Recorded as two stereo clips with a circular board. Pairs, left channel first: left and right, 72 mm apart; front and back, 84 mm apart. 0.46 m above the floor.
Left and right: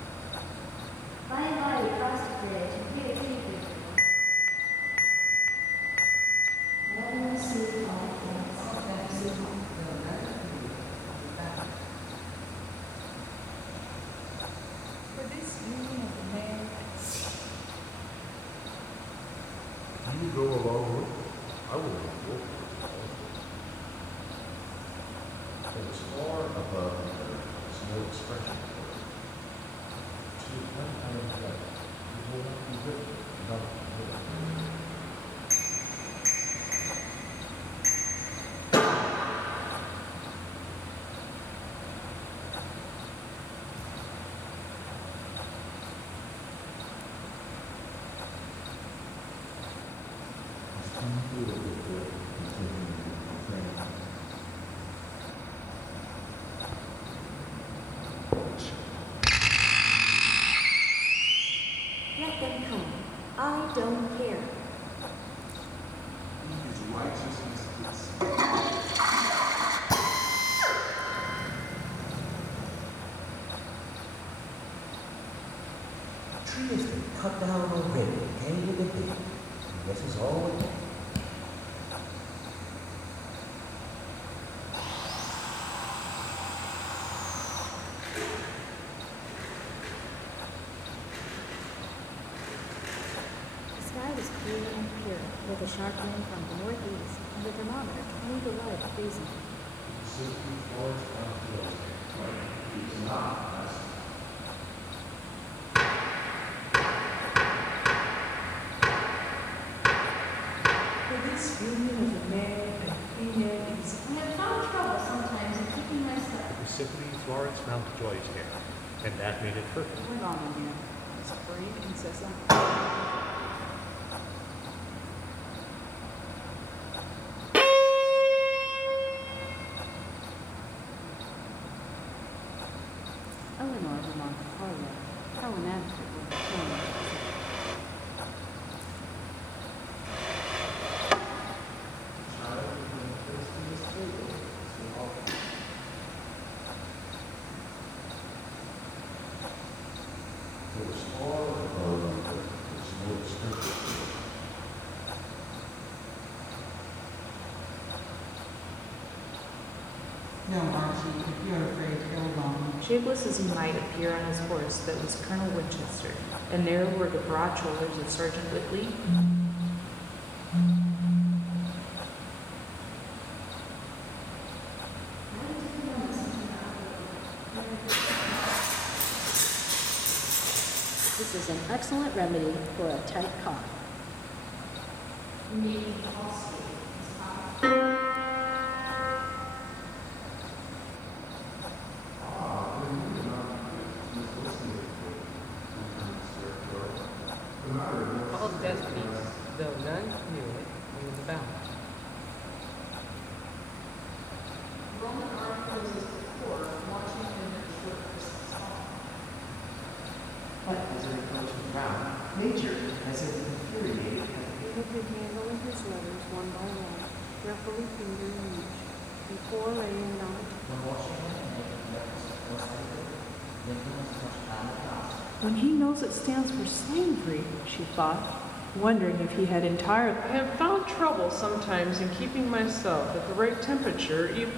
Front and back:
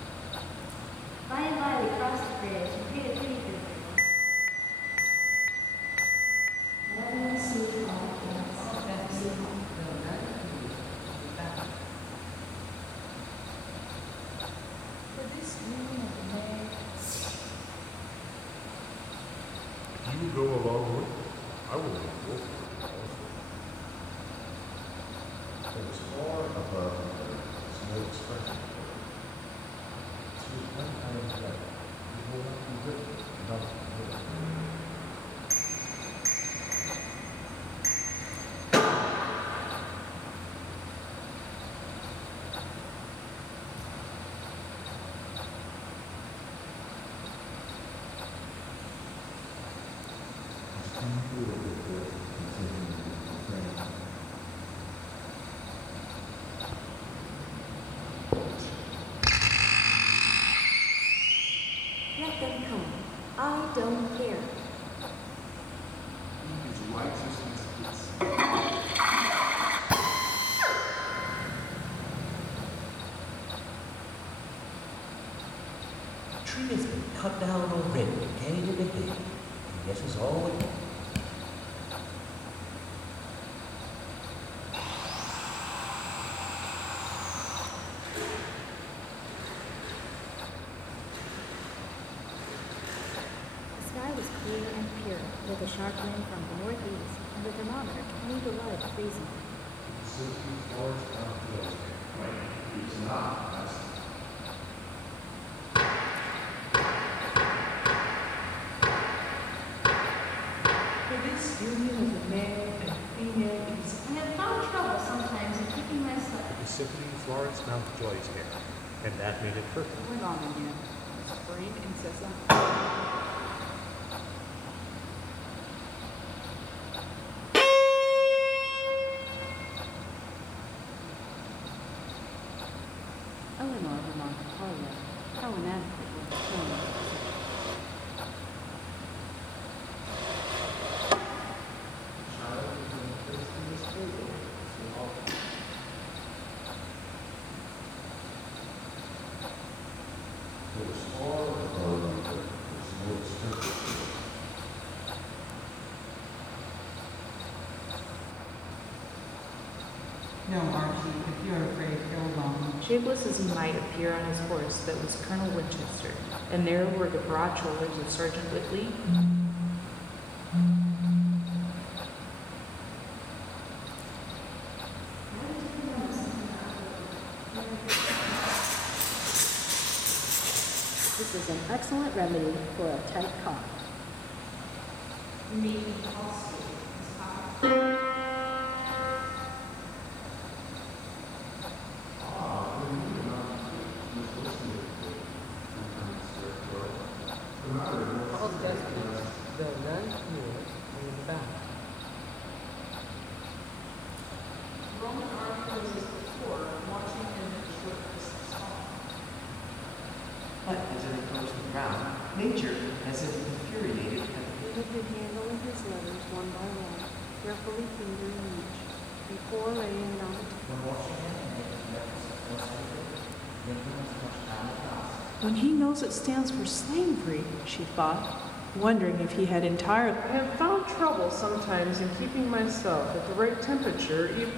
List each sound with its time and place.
1.3 s a woman speaking: 95° right, 3.5 m
4.0 s an alarm: 135° left, 1.0 m
6.9 s a woman speaking: 100° right, 6.5 m
8.6 s a man speaking: 95° right, 3 m
15.2 s a woman speaking: 30° right, 1.8 m
16.9 s whispering: 165° right, 2 m
19.9 s a man speaking: 100° left, 1.6 m
25.7 s a man speaking: 45° left, 2.5 m
30.7 s a man speaking: 125° left, 2 m
34.3 s a bicycle bell: 130° right, 4.5 m
38.7 s a door slam: 85° left, 7.5 m
43.8 s a thud: 115° left, 5 m
50.7 s a man speaking: 80° left, 6.5 m
56.7 s writing: 170° right, 1.0 m
62.2 s a woman speaking: 130° right, 1.5 m
66.4 s a man speaking: 55° right, 3.5 m
68.2 s a toilet flushing: 110° right, 0.8 m
69.9 s a drill: 110° left, 1.9 m
76.4 s a man speaking: 85° right, 2.5 m
80.6 s dripping: 95° left, 1.2 m
84.7 s sawing: 100° left, 2.0 m
87.8 s cutlery clinking: 175° left, 5 m
93.8 s a woman speaking: 60° left, 1.1 m
99.9 s a man speaking: 125° right, 5.5 m
102.2 s a man speaking: 95° right, 6 m
105.8 s a gunshot: 5° left, 3 m
111.1 s a woman speaking: 70° left, 1.6 m
114.1 s a woman speaking: 100° left, 4 m
116.5 s a man speaking: 140° left, 1.2 m
120.0 s a woman speaking: 120° right, 1.3 m
122.5 s a door slam: 115° right, 2.5 m
127.5 s a violin: 95° right, 0.7 m
133.6 s a woman speaking: 125° left, 0.9 m
136.3 s a drawer: 165° right, 0.6 m
142.2 s a man speaking: 70° left, 7 m
145.3 s breaking glass: 125° left, 3.5 m
150.7 s a man speaking: 135° left, 2.5 m
153.5 s tape being pulled: 80° right, 3.5 m
160.5 s a woman speaking: 115° right, 3 m
162.8 s a woman speaking: 125° right, 1.3 m
169.1 s a phone buzzing: 125° left, 6.5 m
175.3 s a woman speaking: 135° right, 6 m
177.9 s a zipper: 100° left, 7.5 m
181.2 s a woman speaking: 170° left, 0.7 m
185.5 s a woman speaking: 105° right, 5 m
187.6 s a piano: 170° right, 5.5 m
192.2 s a man speaking: 125° right, 6 m
198.3 s a man speaking: 170° right, 1.3 m
204.9 s a woman speaking: 80° left, 4.5 m
210.7 s a man speaking: 85° left, 4 m
214.6 s a woman speaking: 65° right, 1.0 m
220.7 s a man speaking: 110° left, 6 m
225.4 s a woman speaking: 90° left, 0.8 m
230.2 s a woman speaking: 160° right, 1.1 m